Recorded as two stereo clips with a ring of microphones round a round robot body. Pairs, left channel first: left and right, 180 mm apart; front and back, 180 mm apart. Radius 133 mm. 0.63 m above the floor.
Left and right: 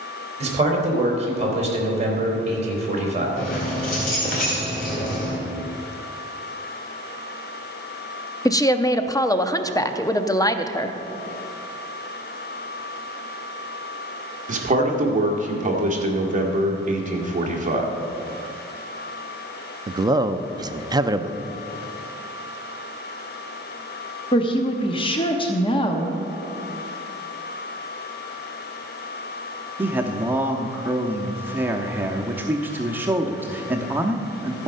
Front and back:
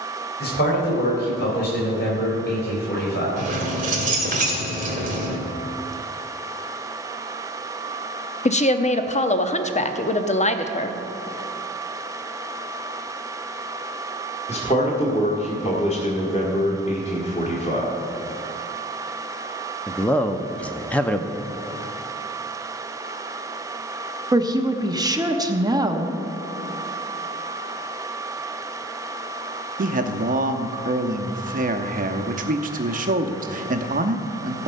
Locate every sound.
0.4 s a man speaking: 40° right, 4 m
3.4 s keys jangling: 140° left, 2 m
8.4 s a woman speaking: 25° left, 0.7 m
14.5 s a man speaking: 55° right, 1.8 m
19.9 s a man speaking: 70° right, 0.5 m
24.3 s a woman speaking: 125° left, 0.9 m
29.8 s a man speaking: 165° right, 0.8 m